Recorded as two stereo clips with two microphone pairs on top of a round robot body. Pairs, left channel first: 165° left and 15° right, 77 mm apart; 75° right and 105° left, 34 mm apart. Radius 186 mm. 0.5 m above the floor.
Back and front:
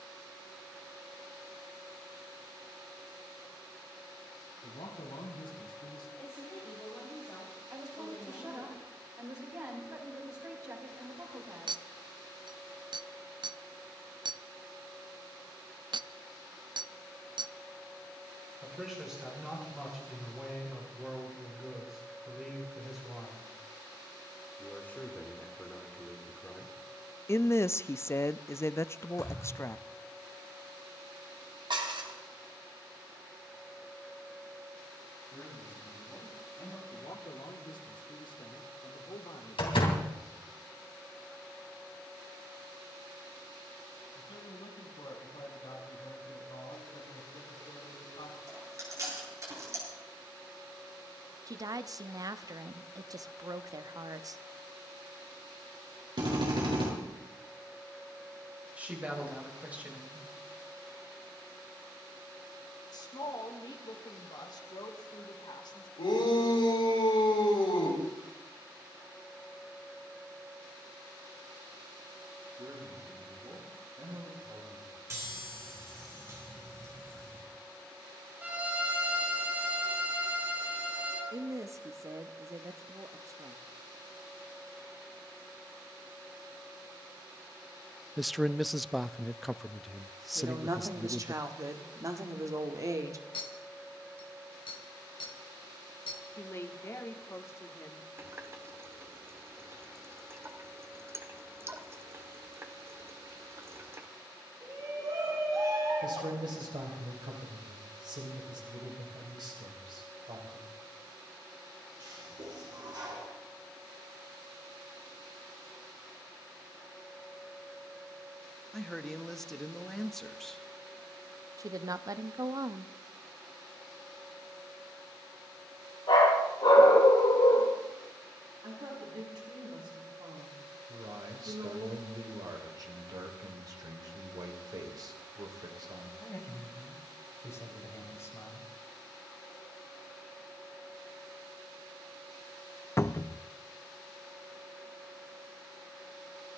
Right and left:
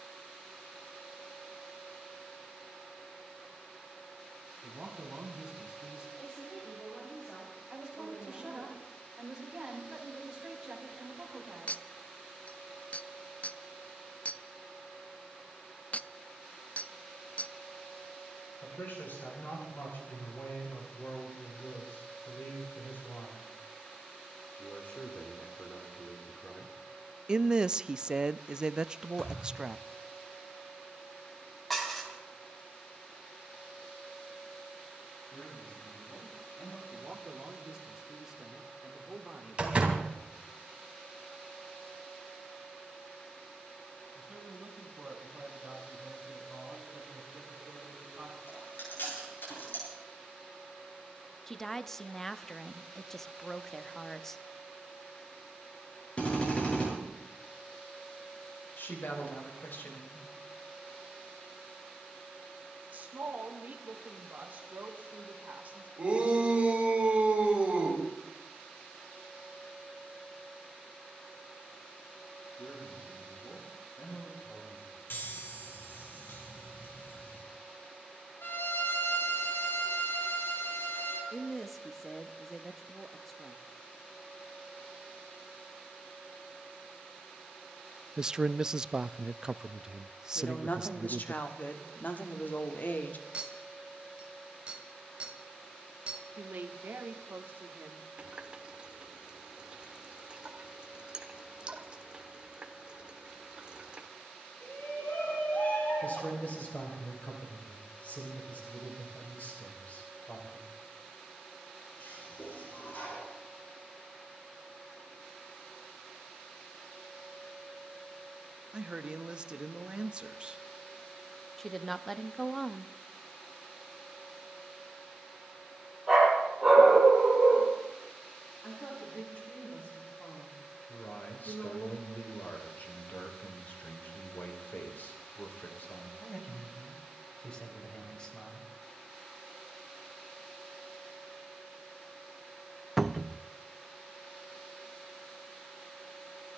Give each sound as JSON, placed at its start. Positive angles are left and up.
{"t": 4.6, "sound": "a man speaking", "azimuth_deg": 170, "distance_m": 4.5}
{"t": 6.2, "sound": "a woman speaking", "azimuth_deg": -135, "distance_m": 4.0}
{"t": 7.7, "sound": "a woman speaking", "azimuth_deg": 25, "distance_m": 3.5}
{"t": 11.7, "sound": "a clink", "azimuth_deg": -30, "distance_m": 0.5}
{"t": 18.6, "sound": "a man speaking", "azimuth_deg": -95, "distance_m": 9.0}
{"t": 24.6, "sound": "a man speaking", "azimuth_deg": -120, "distance_m": 2.0}
{"t": 27.3, "sound": "a woman speaking", "azimuth_deg": 145, "distance_m": 0.7}
{"t": 29.2, "sound": "a thud", "azimuth_deg": -150, "distance_m": 7.5}
{"t": 31.7, "sound": "dishes clattering", "azimuth_deg": 10, "distance_m": 3.0}
{"t": 35.3, "sound": "a man speaking", "azimuth_deg": -130, "distance_m": 7.5}
{"t": 36.9, "sound": "a man speaking", "azimuth_deg": 175, "distance_m": 2.5}
{"t": 39.6, "sound": "a door slam", "azimuth_deg": 165, "distance_m": 3.5}
{"t": 44.1, "sound": "a man speaking", "azimuth_deg": -175, "distance_m": 5.0}
{"t": 48.5, "sound": "chewing", "azimuth_deg": -60, "distance_m": 9.0}
{"t": 51.5, "sound": "a woman speaking", "azimuth_deg": 0, "distance_m": 1.0}
{"t": 56.2, "sound": "a drill", "azimuth_deg": -25, "distance_m": 7.0}
{"t": 58.8, "sound": "a woman speaking", "azimuth_deg": -85, "distance_m": 3.5}
{"t": 62.9, "sound": "a woman speaking", "azimuth_deg": 140, "distance_m": 3.0}
{"t": 66.0, "sound": "a shout", "azimuth_deg": 160, "distance_m": 6.0}
{"t": 72.6, "sound": "a man speaking", "azimuth_deg": -60, "distance_m": 9.0}
{"t": 75.1, "sound": "a chime", "azimuth_deg": -65, "distance_m": 4.0}
{"t": 78.4, "sound": "a violin", "azimuth_deg": -85, "distance_m": 2.5}
{"t": 81.3, "sound": "a woman speaking", "azimuth_deg": 10, "distance_m": 1.0}
{"t": 88.2, "sound": "a man speaking", "azimuth_deg": 65, "distance_m": 0.6}
{"t": 90.3, "sound": "a woman speaking", "azimuth_deg": -50, "distance_m": 2.0}
{"t": 93.3, "sound": "a clink", "azimuth_deg": 165, "distance_m": 2.0}
{"t": 96.4, "sound": "a woman speaking", "azimuth_deg": 110, "distance_m": 1.8}
{"t": 98.2, "sound": "a running tap", "azimuth_deg": 45, "distance_m": 1.3}
{"t": 104.6, "sound": "a shout", "azimuth_deg": -55, "distance_m": 7.0}
{"t": 106.0, "sound": "a man speaking", "azimuth_deg": -35, "distance_m": 3.5}
{"t": 112.0, "sound": "a toilet flushing", "azimuth_deg": -40, "distance_m": 6.5}
{"t": 118.7, "sound": "a man speaking", "azimuth_deg": 80, "distance_m": 1.4}
{"t": 121.6, "sound": "a woman speaking", "azimuth_deg": 10, "distance_m": 0.9}
{"t": 126.1, "sound": "a dog barking", "azimuth_deg": -170, "distance_m": 7.5}
{"t": 128.6, "sound": "a woman speaking", "azimuth_deg": -30, "distance_m": 6.5}
{"t": 130.9, "sound": "a man speaking", "azimuth_deg": -45, "distance_m": 3.0}
{"t": 136.2, "sound": "a man speaking", "azimuth_deg": -135, "distance_m": 3.5}
{"t": 143.0, "sound": "a cupboard door", "azimuth_deg": -170, "distance_m": 0.6}